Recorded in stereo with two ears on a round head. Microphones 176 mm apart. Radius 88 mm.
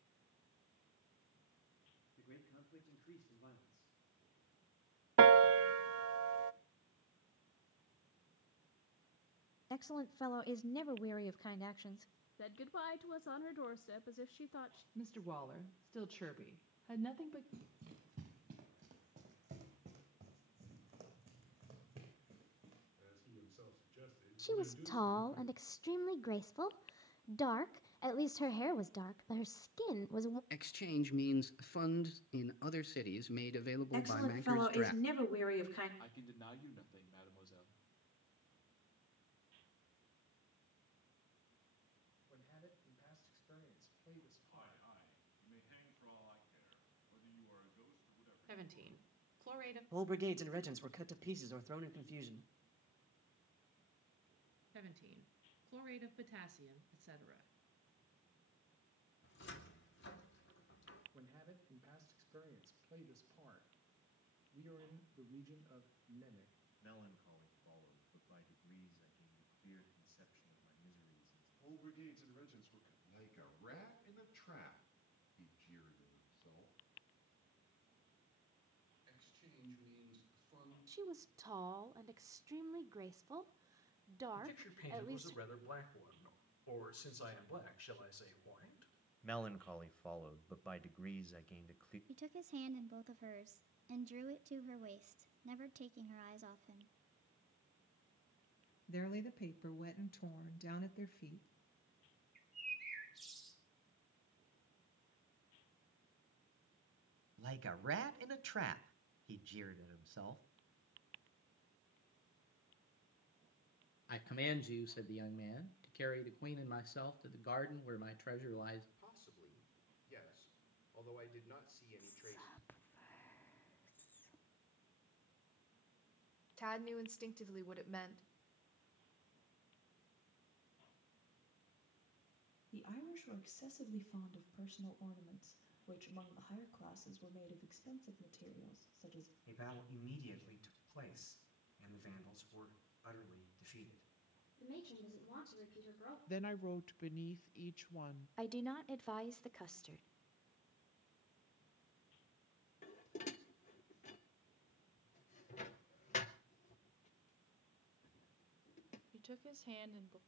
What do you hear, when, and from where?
2.2 s a man speaking: 60° left (ahead or behind), 3 m
5.2 s a piano: 85° right, 0.7 m
9.7 s a woman speaking: 20° left (ahead or behind), 0.6 m
12.4 s a woman speaking: 65° left (ahead or behind), 0.5 m
14.9 s a woman speaking: 5° left (ahead or behind), 1.5 m
17.5 s running footsteps: 45° right (ahead or behind), 3.5 m; by 22.8 s 30° right (ahead or behind), 8.5 m
23.0 s a man speaking: 35° right (ahead or behind), 7 m
24.4 s a woman speaking: 20° left (ahead or behind), 0.5 m
30.5 s a man speaking: 50° left (ahead or behind), 0.9 m
33.9 s a woman speaking: 85° left, 5.5 m
36.0 s a man speaking: 25° left (ahead or behind), 3 m
42.3 s a man speaking: 20° left (ahead or behind), 9.5 m
44.5 s a man speaking: 60° left (ahead or behind), 9.5 m
48.5 s a woman speaking: 45° right (ahead or behind), 2 m
49.9 s a man speaking: 15° right (ahead or behind), 1.9 m
54.7 s a woman speaking: 65° right (ahead or behind), 2.5 m
59.2 s a cupboard door: 60° left (ahead or behind), 2 m
61.1 s a man speaking: 15° right (ahead or behind), 3 m
66.8 s a man speaking: 75° left (ahead or behind), 8 m
71.6 s a man speaking: 25° left (ahead or behind), 9 m
73.0 s a man speaking: 55° left (ahead or behind), 8.5 m
79.1 s a man speaking: 25° right (ahead or behind), 8.5 m
80.9 s a woman speaking: 15° right (ahead or behind), 0.8 m
84.3 s a man speaking: 80° left, 5.5 m
89.2 s a man speaking: 5° left (ahead or behind), 1.3 m
92.1 s a woman speaking: 35° right (ahead or behind), 0.6 m
98.9 s a woman speaking: 50° left (ahead or behind), 1.5 m
102.3 s a bird: centre (ahead or behind), 3.5 m
107.4 s a man speaking: 70° right (ahead or behind), 1.6 m
114.1 s a man speaking: 50° left (ahead or behind), 1.3 m
119.0 s a man speaking: 50° left (ahead or behind), 4.5 m
122.0 s whispering: 10° left (ahead or behind), 0.8 m
126.6 s a woman speaking: 5° left (ahead or behind), 1.6 m
132.7 s a woman speaking: 35° left (ahead or behind), 3.5 m
139.5 s a man speaking: 85° left, 6 m
144.6 s a woman speaking: 50° left (ahead or behind), 4.5 m
146.3 s a woman speaking: 40° left (ahead or behind), 0.6 m
148.4 s a woman speaking: 5° left (ahead or behind), 0.9 m
152.8 s dishes clattering: 40° left (ahead or behind), 0.9 m
159.1 s a woman speaking: 30° right (ahead or behind), 0.8 m